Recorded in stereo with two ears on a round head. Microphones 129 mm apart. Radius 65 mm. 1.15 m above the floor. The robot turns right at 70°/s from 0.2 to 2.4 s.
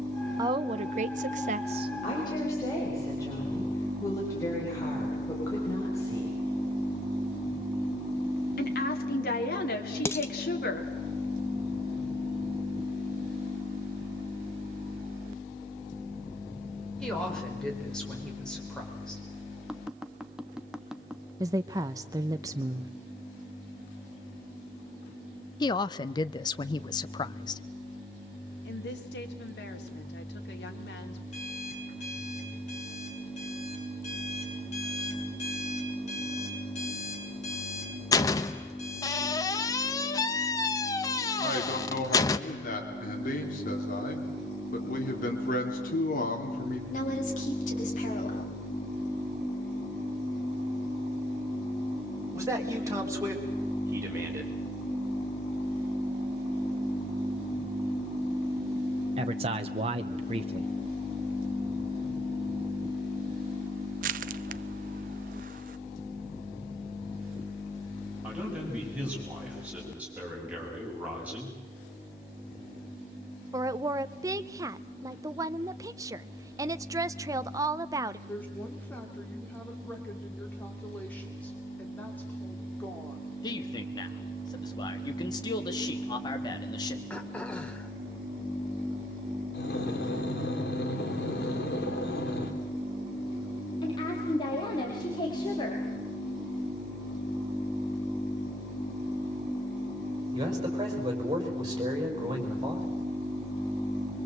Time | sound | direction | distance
0.4 | a woman speaking | 150° right | 0.7 m
2.0 | a woman speaking | 50° left (ahead or behind) | 5 m
8.6 | a woman speaking | 75° left (ahead or behind) | 3 m
10.1 | dishes clattering | 20° left (ahead or behind) | 1.2 m
17.0 | a woman speaking | 5° left (ahead or behind) | 5 m
19.7 | tapping | 5° right (ahead or behind) | 0.9 m
21.4 | a woman speaking | 25° right (ahead or behind) | 0.5 m
25.6 | a woman speaking | 30° left (ahead or behind) | 0.7 m
28.6 | a woman speaking | 85° left | 3 m
31.3 | an alarm clock | 50° left (ahead or behind) | 6 m
38.1 | a door slam | 25° left (ahead or behind) | 0.9 m
41.4 | a man speaking | 65° left (ahead or behind) | 4 m
46.9 | a woman speaking | 55° left (ahead or behind) | 6 m
52.3 | a man speaking | 20° right (ahead or behind) | 4 m
59.2 | a man speaking | 40° right (ahead or behind) | 0.9 m
64.0 | crushing | 60° right (ahead or behind) | 0.5 m
68.2 | a man speaking | 10° right (ahead or behind) | 7.5 m
73.5 | a woman speaking | 25° right (ahead or behind) | 0.7 m
78.3 | a woman speaking | 10° left (ahead or behind) | 2.5 m
83.4 | a man speaking | 30° left (ahead or behind) | 2 m
87.1 | throat clearing | 5° left (ahead or behind) | 1.4 m
89.5 | breathing | 85° left | 3.5 m
93.8 | a woman speaking | 30° left (ahead or behind) | 3 m
100.3 | a man speaking | 30° right (ahead or behind) | 5.5 m